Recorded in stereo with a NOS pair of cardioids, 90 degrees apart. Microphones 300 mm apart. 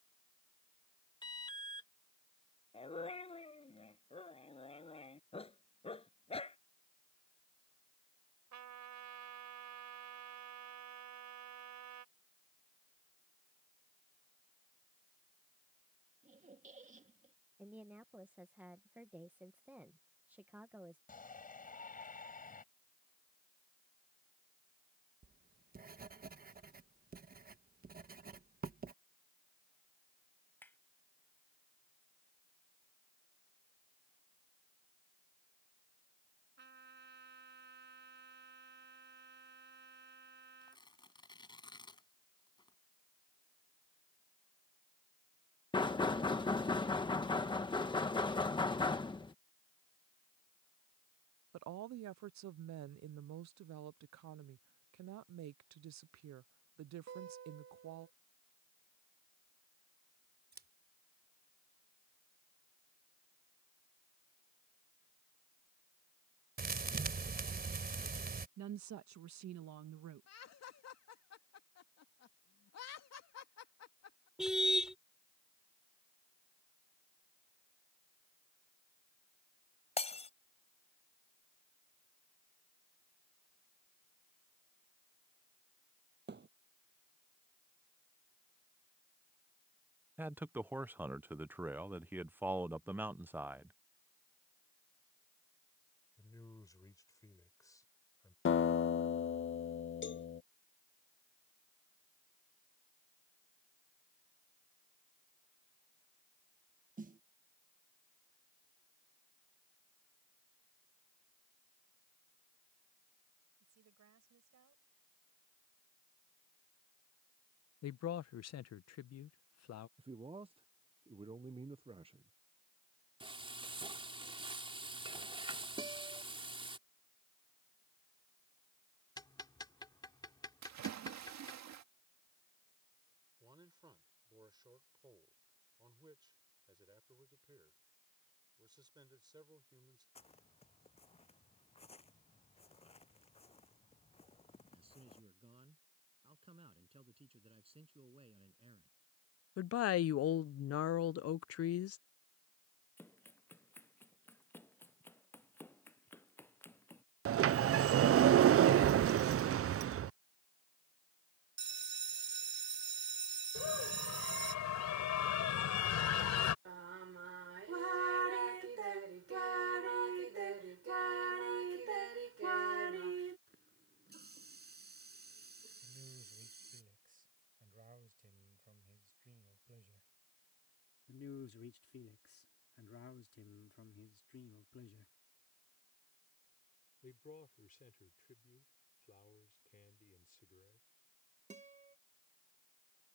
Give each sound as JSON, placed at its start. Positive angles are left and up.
{"t": 1.2, "sound": "an alarm", "azimuth_deg": 15}
{"t": 2.7, "sound": "a dog barking", "azimuth_deg": 20}
{"t": 8.5, "sound": "a trumpet", "azimuth_deg": -70}
{"t": 16.2, "sound": "a squeak", "azimuth_deg": -25}
{"t": 17.6, "sound": "a woman speaking", "azimuth_deg": -5}
{"t": 21.1, "sound": "a shout", "azimuth_deg": 30}
{"t": 25.2, "sound": "writing", "azimuth_deg": -30}
{"t": 30.6, "sound": "tapping", "azimuth_deg": 5}
{"t": 36.6, "sound": "a trumpet", "azimuth_deg": -35}
{"t": 40.6, "sound": "tearing paper", "azimuth_deg": 15}
{"t": 45.7, "sound": "knocking", "azimuth_deg": 15}
{"t": 51.5, "sound": "a woman speaking", "azimuth_deg": -65}
{"t": 57.1, "sound": "a guitar", "azimuth_deg": -55}
{"t": 60.5, "sound": "scissors", "azimuth_deg": -35}
{"t": 66.6, "sound": "a thud", "azimuth_deg": -30}
{"t": 68.6, "sound": "a woman speaking", "azimuth_deg": -70}
{"t": 70.3, "sound": "laughter", "azimuth_deg": 60}
{"t": 74.4, "sound": "a car horn", "azimuth_deg": 0}
{"t": 80.0, "sound": "breaking glass", "azimuth_deg": 20}
{"t": 86.3, "sound": "a thud", "azimuth_deg": -35}
{"t": 90.2, "sound": "a man speaking", "azimuth_deg": -5}
{"t": 96.2, "sound": "a man speaking", "azimuth_deg": 10}
{"t": 98.5, "sound": "a guitar", "azimuth_deg": 40}
{"t": 100.0, "sound": "a cowbell", "azimuth_deg": 40}
{"t": 107.0, "sound": "a snare drum", "azimuth_deg": -25}
{"t": 113.6, "sound": "a woman speaking", "azimuth_deg": -65}
{"t": 117.8, "sound": "a man speaking", "azimuth_deg": 60}
{"t": 120.0, "sound": "a man speaking", "azimuth_deg": -20}
{"t": 123.2, "sound": "frying", "azimuth_deg": -15}
{"t": 125.8, "sound": "a guitar", "azimuth_deg": -15}
{"t": 129.2, "sound": "ticking", "azimuth_deg": 15}
{"t": 130.6, "sound": "a splash", "azimuth_deg": -65}
{"t": 133.4, "sound": "a man speaking", "azimuth_deg": -15}
{"t": 140.2, "sound": "footsteps", "azimuth_deg": 20}
{"t": 144.7, "sound": "a man speaking", "azimuth_deg": -20}
{"t": 149.6, "sound": "a woman speaking", "azimuth_deg": 55}
{"t": 153.0, "sound": "running footsteps", "azimuth_deg": 10}
{"t": 157.2, "sound": "a sliding door", "azimuth_deg": -50}
{"t": 161.6, "sound": "a bell", "azimuth_deg": -35}
{"t": 163.6, "sound": "a scream", "azimuth_deg": 65}
{"t": 166.7, "sound": "singing", "azimuth_deg": -50}
{"t": 173.5, "sound": "a running tap", "azimuth_deg": -30}
{"t": 175.8, "sound": "a man speaking", "azimuth_deg": -25}
{"t": 181.1, "sound": "a man speaking", "azimuth_deg": 50}
{"t": 187.0, "sound": "a man speaking", "azimuth_deg": 30}
{"t": 191.5, "sound": "a guitar", "azimuth_deg": -25}